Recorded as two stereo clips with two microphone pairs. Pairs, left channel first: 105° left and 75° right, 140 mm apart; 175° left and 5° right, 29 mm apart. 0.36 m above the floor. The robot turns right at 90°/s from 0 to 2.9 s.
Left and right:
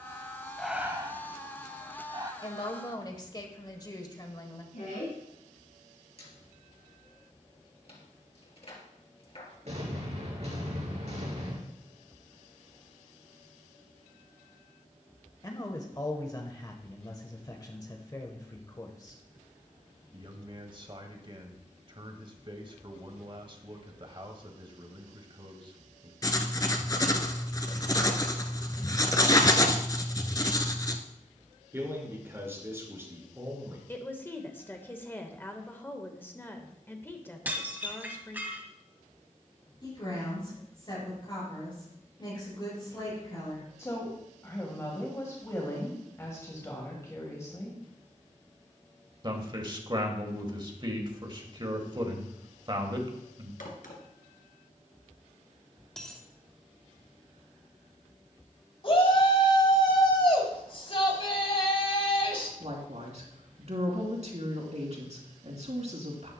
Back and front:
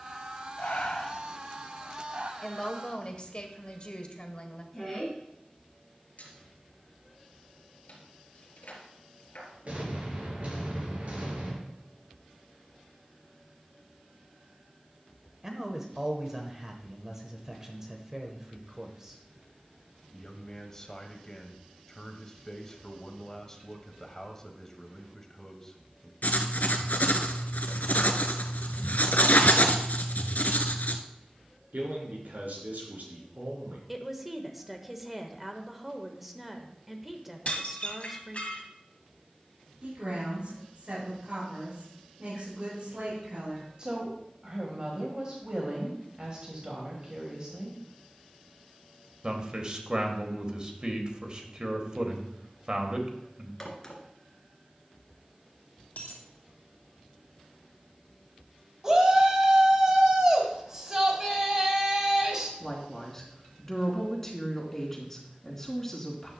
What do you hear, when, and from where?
0.6 s breathing: 170° right, 1.1 m; by 2.3 s 15° right, 1.1 m
2.4 s a woman speaking: 100° left, 1.4 m; by 4.6 s 145° left, 1.4 m
4.7 s a woman speaking: 100° left, 4.5 m
6.2 s a squeak: 150° left, 3 m
9.7 s an explosion: 40° right, 4 m
15.4 s a man speaking: 60° left, 1.0 m
20.1 s a man speaking: 115° right, 1.5 m
26.2 s writing: 170° left, 1.0 m
31.7 s a man speaking: 5° right, 4 m
33.9 s a woman speaking: 65° left, 1.1 m
37.5 s dishes clattering: 150° right, 1.6 m
39.8 s a woman speaking: 50° left, 5.5 m
43.8 s a woman speaking: 45° left, 1.9 m
49.2 s a man speaking: 40° right, 1.6 m
53.6 s a crack: 105° left, 2.5 m
56.0 s a dropped coin: 170° right, 2 m
58.8 s a shout: 65° left, 2.5 m
62.6 s a woman speaking: 105° right, 3 m